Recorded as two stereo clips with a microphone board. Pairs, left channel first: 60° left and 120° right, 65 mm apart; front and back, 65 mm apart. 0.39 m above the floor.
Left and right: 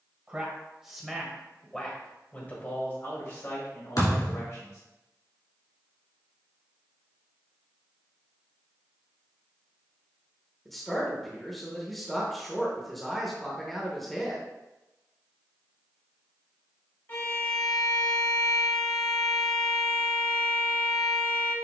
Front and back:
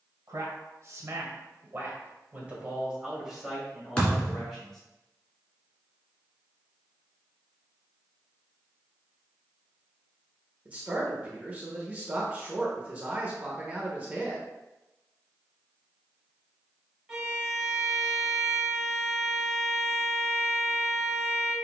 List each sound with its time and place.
0.3 s a man speaking: 170° left, 1.6 m; by 4.8 s 85° left, 2.5 m
4.0 s a thud: 75° left, 2 m
10.7 s a man speaking: 145° left, 0.9 m
17.1 s a violin: 105° left, 1.5 m